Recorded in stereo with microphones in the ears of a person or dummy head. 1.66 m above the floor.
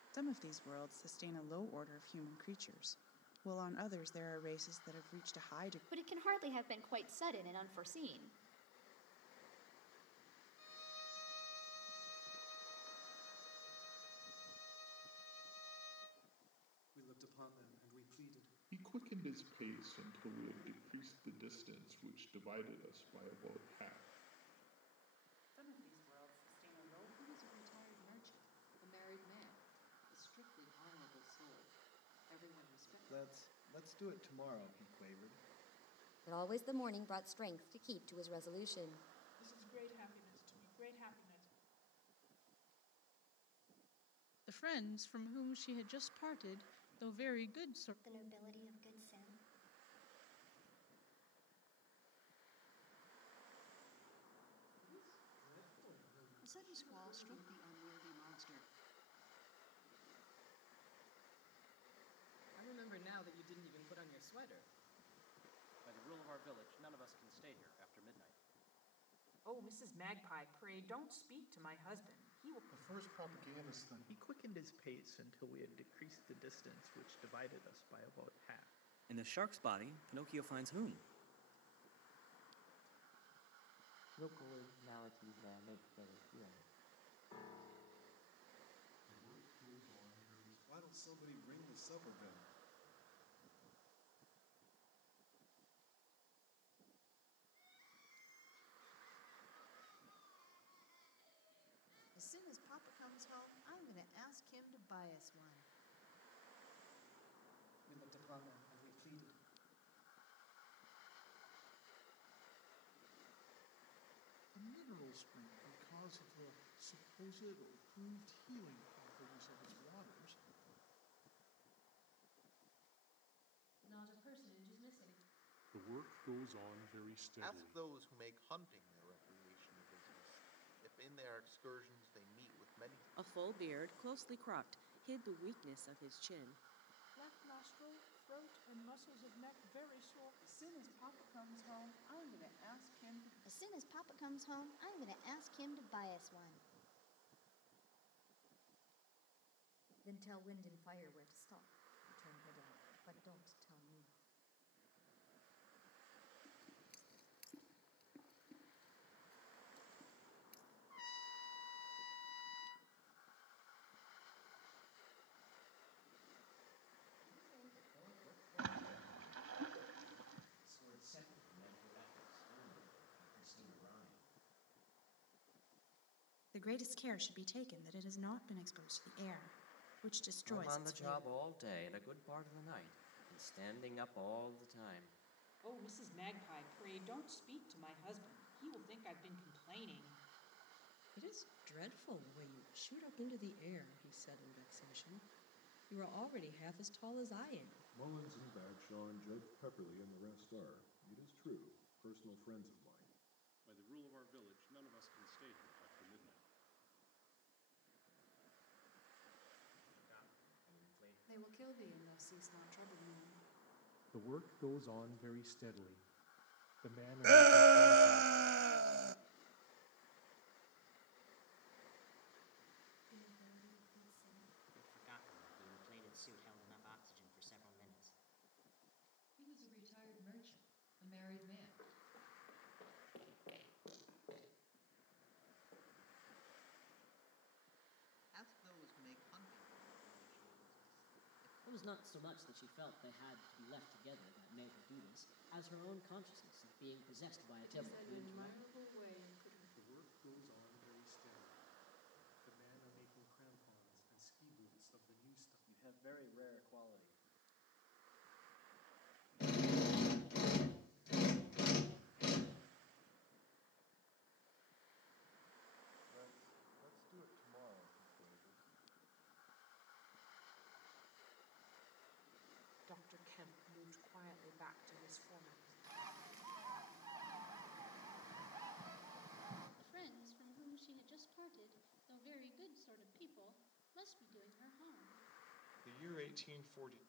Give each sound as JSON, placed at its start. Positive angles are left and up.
{"t": 0.1, "sound": "a woman speaking", "side_deg": 15, "distance_m": 0.5}
{"t": 5.9, "sound": "a woman speaking", "side_deg": -30, "distance_m": 0.9}
{"t": 10.6, "sound": "a violin", "side_deg": 40, "distance_m": 6.0}
{"t": 16.9, "sound": "a man speaking", "side_deg": 85, "distance_m": 4.5}
{"t": 18.7, "sound": "a man speaking", "side_deg": -25, "distance_m": 2.5}
{"t": 25.6, "sound": "a woman speaking", "side_deg": 0, "distance_m": 4.5}
{"t": 27.2, "sound": "a woman speaking", "side_deg": 15, "distance_m": 2.5}
{"t": 33.1, "sound": "a man speaking", "side_deg": 55, "distance_m": 1.9}
{"t": 36.3, "sound": "a woman speaking", "side_deg": 15, "distance_m": 1.0}
{"t": 39.4, "sound": "a woman speaking", "side_deg": 40, "distance_m": 6.0}
{"t": 44.5, "sound": "a woman speaking", "side_deg": 60, "distance_m": 0.7}
{"t": 48.0, "sound": "a woman speaking", "side_deg": 10, "distance_m": 4.0}
{"t": 54.8, "sound": "a woman speaking", "side_deg": 60, "distance_m": 6.5}
{"t": 56.4, "sound": "a man speaking", "side_deg": -5, "distance_m": 3.0}
{"t": 62.6, "sound": "a man speaking", "side_deg": 70, "distance_m": 2.5}
{"t": 65.8, "sound": "a man speaking", "side_deg": 5, "distance_m": 1.5}
{"t": 69.5, "sound": "a woman speaking", "side_deg": 0, "distance_m": 2.5}
{"t": 72.7, "sound": "a man speaking", "side_deg": -10, "distance_m": 2.5}
{"t": 74.1, "sound": "a man speaking", "side_deg": 60, "distance_m": 0.9}
{"t": 79.1, "sound": "a man speaking", "side_deg": -45, "distance_m": 0.6}
{"t": 84.2, "sound": "a woman speaking", "side_deg": 35, "distance_m": 1.7}
{"t": 87.3, "sound": "a piano", "side_deg": 30, "distance_m": 2.5}
{"t": 89.1, "sound": "a man speaking", "side_deg": -5, "distance_m": 7.5}
{"t": 90.7, "sound": "a man speaking", "side_deg": 60, "distance_m": 4.0}
{"t": 97.5, "sound": "crying", "side_deg": 35, "distance_m": 9.0}
{"t": 102.2, "sound": "a woman speaking", "side_deg": 80, "distance_m": 1.9}
{"t": 107.9, "sound": "a man speaking", "side_deg": 10, "distance_m": 4.0}
{"t": 114.5, "sound": "a man speaking", "side_deg": 55, "distance_m": 1.9}
{"t": 119.6, "sound": "a snare drum", "side_deg": 10, "distance_m": 9.0}
{"t": 123.9, "sound": "a woman speaking", "side_deg": 35, "distance_m": 10.0}
{"t": 125.7, "sound": "a man speaking", "side_deg": -30, "distance_m": 0.8}
{"t": 127.4, "sound": "a man speaking", "side_deg": -20, "distance_m": 1.1}
{"t": 133.2, "sound": "a woman speaking", "side_deg": -60, "distance_m": 0.5}
{"t": 137.2, "sound": "a woman speaking", "side_deg": 35, "distance_m": 1.1}
{"t": 140.4, "sound": "a woman speaking", "side_deg": 20, "distance_m": 4.5}
{"t": 143.4, "sound": "a woman speaking", "side_deg": 25, "distance_m": 1.4}
{"t": 150.0, "sound": "a woman speaking", "side_deg": 20, "distance_m": 2.0}
{"t": 156.4, "sound": "scissors", "side_deg": 5, "distance_m": 6.5}
{"t": 160.9, "sound": "a trumpet", "side_deg": 70, "distance_m": 2.5}
{"t": 167.2, "sound": "a woman speaking", "side_deg": 5, "distance_m": 10.0}
{"t": 168.6, "sound": "a splash", "side_deg": -85, "distance_m": 0.8}
{"t": 170.6, "sound": "a man speaking", "side_deg": 60, "distance_m": 8.0}
{"t": 176.5, "sound": "a woman speaking", "side_deg": 70, "distance_m": 1.8}
{"t": 180.5, "sound": "a man speaking", "side_deg": 60, "distance_m": 1.3}
{"t": 185.6, "sound": "a woman speaking", "side_deg": 0, "distance_m": 5.5}
{"t": 191.2, "sound": "a woman speaking", "side_deg": 40, "distance_m": 1.6}
{"t": 197.9, "sound": "a man speaking", "side_deg": 65, "distance_m": 1.8}
{"t": 203.7, "sound": "a man speaking", "side_deg": -5, "distance_m": 3.0}
{"t": 209.8, "sound": "a man speaking", "side_deg": 70, "distance_m": 6.0}
{"t": 211.3, "sound": "a woman speaking", "side_deg": 75, "distance_m": 5.0}
{"t": 214.1, "sound": "a man speaking", "side_deg": 25, "distance_m": 1.1}
{"t": 217.2, "sound": "a shout", "side_deg": -65, "distance_m": 0.8}
{"t": 223.1, "sound": "a woman speaking", "side_deg": 75, "distance_m": 3.5}
{"t": 224.8, "sound": "a man speaking", "side_deg": 5, "distance_m": 4.5}
{"t": 229.4, "sound": "a woman speaking", "side_deg": 5, "distance_m": 9.0}
{"t": 231.8, "sound": "running footsteps", "side_deg": 35, "distance_m": 7.0}
{"t": 238.3, "sound": "a man speaking", "side_deg": -5, "distance_m": 2.5}
{"t": 241.7, "sound": "a man speaking", "side_deg": 55, "distance_m": 1.6}
{"t": 247.6, "sound": "a woman speaking", "side_deg": 85, "distance_m": 4.5}
{"t": 249.8, "sound": "a man speaking", "side_deg": 80, "distance_m": 3.0}
{"t": 255.7, "sound": "a man speaking", "side_deg": 45, "distance_m": 3.0}
{"t": 259.4, "sound": "a drill", "side_deg": 55, "distance_m": 2.5}
{"t": 266.1, "sound": "a man speaking", "side_deg": -15, "distance_m": 2.0}
{"t": 272.9, "sound": "a woman speaking", "side_deg": -5, "distance_m": 2.0}
{"t": 275.8, "sound": "a bird", "side_deg": -15, "distance_m": 3.0}
{"t": 279.8, "sound": "a woman speaking", "side_deg": 30, "distance_m": 4.0}
{"t": 285.9, "sound": "a man speaking", "side_deg": 0, "distance_m": 1.9}